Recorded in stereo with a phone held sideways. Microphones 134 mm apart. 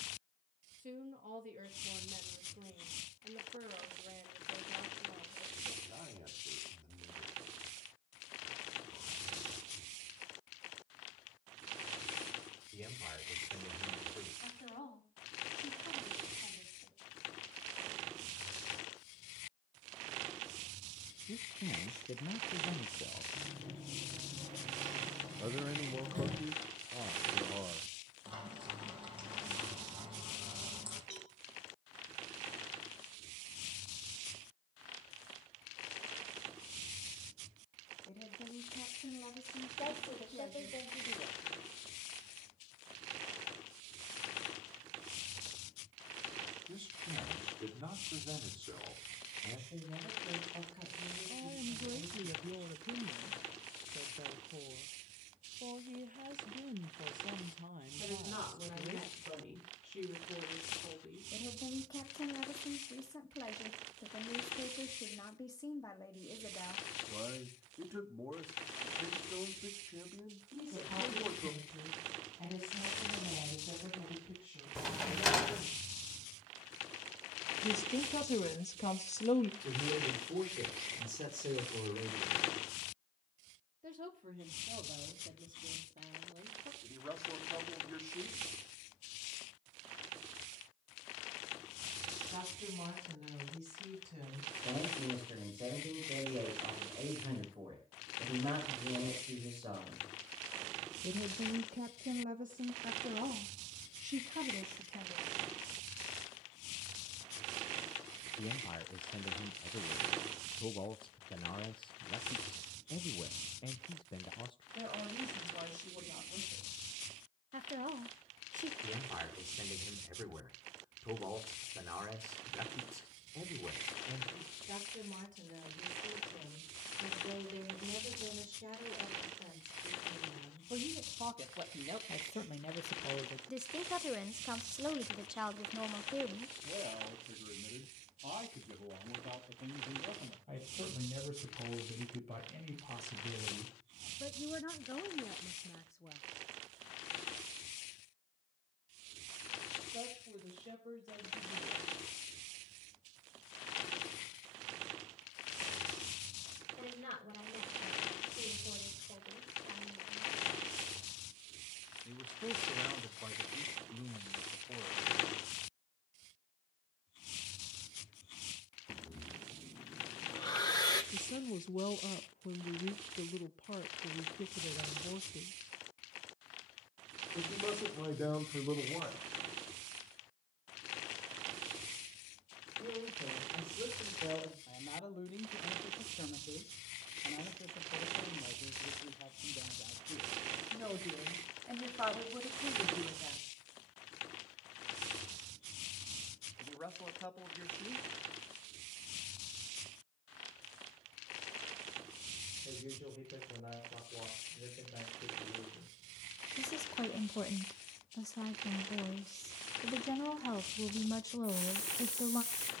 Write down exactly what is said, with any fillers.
Soon all the earthborn men were slain, and the furrows ran with their dark blood. Dying actually in the middle. The Empire was sending him to free. After all, he probably understood. This chance did not present itself. Are there any more cookies? Ah, there are. It had been Captain Levison's best for the shepherds of Judea. This chance did not present itself. I am greatly of your opinion, said Belcour, for he has been for some time. That is not what I meant, Bunny, she retorted coldly. It had been Captain Levison's recent pleasure that the newspapers should not be seen by Lady Isabel. Why, you took Morris to Brimstone's big champion? He's a hard worker, and his handsome man is ever going to be pictured. His king utterance comes slowly. So he ended four ships and set sail for Arabia. There's hope for him still, though, said Mister Inspiringly. Did he wrestle a couple of your sheep? Doctor Martineau received him. Thanks, Mister in seventeen thirty-eight offered eight hundred for it, but he might present it to his sovereign. It had been Captain Levison after all. She coveted the tender. The Empire is sending him everywhere. Cobalt, Benares, refugees, everywhere, and he's been to Austria. There are reasons why she would not wish it. After all, she... The Empire is sending him everywhere. Cobalt, Benares, refugees, everywhere, and he's... Doctor Martineau received him as though there had never been a shadow of defense between them. For he that talketh what he knoweth, I certainly never supposed it. Distinct utterance comes slowly to the child with normal hearing. Well, Tigger admitted, I could get along without the things indefinite. I certainly never supposed that he could by any possibility. But you are not going yet, Miss Maxwell. Such were the shepherds of Judea. That is not what I meant, she reported coldly. They were still surrounded by the deep gloom of the forest. The sun was well up when we reached the little park where we picketed our horses. But you mustn't lie down for a little while. I slipped and fell. I am not alluding to unofficial skirmishes and unofficial political measures which we have condemned out here. No, dear, and your father would approve of doing that. Did you rustle a couple of your sheep? As usual, he took the nine o'clock walk, drifting back to the illusion. This is quite important, aside from voice. But the general health will be much lower if the line...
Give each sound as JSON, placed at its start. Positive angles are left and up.
{"t": 0.8, "sound": "a woman speaking", "side_deg": -75, "distance_m": 2.0}
{"t": 5.8, "sound": "a man speaking", "side_deg": -65, "distance_m": 3.5}
{"t": 12.7, "sound": "a man speaking", "side_deg": 10, "distance_m": 4.5}
{"t": 14.4, "sound": "a woman speaking", "side_deg": 80, "distance_m": 3.5}
{"t": 21.3, "sound": "a man speaking", "side_deg": 60, "distance_m": 0.7}
{"t": 23.4, "sound": "a sliding door", "side_deg": -70, "distance_m": 5.0}
{"t": 25.4, "sound": "a man speaking", "side_deg": -25, "distance_m": 0.7}
{"t": 28.2, "sound": "frying", "side_deg": -45, "distance_m": 8.0}
{"t": 31.1, "sound": "a cowbell", "side_deg": 55, "distance_m": 4.0}
{"t": 38.1, "sound": "a woman speaking", "side_deg": 50, "distance_m": 2.0}
{"t": 39.8, "sound": "a woman speaking", "side_deg": 55, "distance_m": 2.5}
{"t": 46.7, "sound": "a man speaking", "side_deg": -40, "distance_m": 3.0}
{"t": 49.7, "sound": "a woman speaking", "side_deg": -40, "distance_m": 8.0}
{"t": 51.3, "sound": "a woman speaking", "side_deg": -80, "distance_m": 0.7}
{"t": 58.0, "sound": "a woman speaking", "side_deg": -60, "distance_m": 8.5}
{"t": 61.3, "sound": "a woman speaking", "side_deg": 25, "distance_m": 2.5}
{"t": 67.1, "sound": "a man speaking", "side_deg": -20, "distance_m": 2.5}
{"t": 70.5, "sound": "a woman speaking", "side_deg": -45, "distance_m": 8.5}
{"t": 74.8, "sound": "a crack", "side_deg": 0, "distance_m": 5.0}
{"t": 77.6, "sound": "a woman speaking", "side_deg": 55, "distance_m": 1.8}
{"t": 79.6, "sound": "a man speaking", "side_deg": -80, "distance_m": 4.0}
{"t": 83.8, "sound": "a woman speaking", "side_deg": -80, "distance_m": 2.0}
{"t": 86.8, "sound": "a man speaking", "side_deg": -25, "distance_m": 3.5}
{"t": 92.3, "sound": "a woman speaking", "side_deg": -60, "distance_m": 9.5}
{"t": 94.5, "sound": "a man speaking", "side_deg": -45, "distance_m": 5.5}
{"t": 101.0, "sound": "a woman speaking", "side_deg": -80, "distance_m": 0.8}
{"t": 102.8, "sound": "a woman speaking", "side_deg": -65, "distance_m": 2.0}
{"t": 108.4, "sound": "a man speaking", "side_deg": 40, "distance_m": 0.6}
{"t": 114.7, "sound": "a woman speaking", "side_deg": -80, "distance_m": 6.5}
{"t": 117.5, "sound": "a woman speaking", "side_deg": -70, "distance_m": 0.7}
{"t": 118.8, "sound": "a man speaking", "side_deg": -25, "distance_m": 2.5}
{"t": 124.7, "sound": "a woman speaking", "side_deg": -80, "distance_m": 4.5}
{"t": 130.7, "sound": "a man speaking", "side_deg": -50, "distance_m": 1.2}
{"t": 132.1, "sound": "a man speaking", "side_deg": 55, "distance_m": 1.2}
{"t": 133.5, "sound": "a woman speaking", "side_deg": -5, "distance_m": 0.8}
{"t": 136.6, "sound": "a man speaking", "side_deg": -65, "distance_m": 2.0}
{"t": 140.5, "sound": "a man speaking", "side_deg": -55, "distance_m": 6.5}
{"t": 144.2, "sound": "a woman speaking", "side_deg": 20, "distance_m": 0.6}
{"t": 149.9, "sound": "a woman speaking", "side_deg": -60, "distance_m": 5.0}
{"t": 156.8, "sound": "a woman speaking", "side_deg": -80, "distance_m": 5.5}
{"t": 162.1, "sound": "a man speaking", "side_deg": -10, "distance_m": 1.6}
{"t": 168.9, "sound": "breathing", "side_deg": 30, "distance_m": 1.2}
{"t": 171.1, "sound": "a woman speaking", "side_deg": 75, "distance_m": 0.7}
{"t": 177.3, "sound": "a man speaking", "side_deg": -15, "distance_m": 2.5}
{"t": 182.8, "sound": "a man speaking", "side_deg": -45, "distance_m": 3.5}
{"t": 184.7, "sound": "a man speaking", "side_deg": 50, "distance_m": 1.3}
{"t": 190.7, "sound": "a woman speaking", "side_deg": -5, "distance_m": 3.5}
{"t": 196.6, "sound": "a man speaking", "side_deg": 15, "distance_m": 1.5}
{"t": 202.6, "sound": "a man speaking", "side_deg": -60, "distance_m": 3.5}
{"t": 206.6, "sound": "a woman speaking", "side_deg": 25, "distance_m": 1.2}
{"t": 211.4, "sound": "a hiss", "side_deg": -30, "distance_m": 4.0}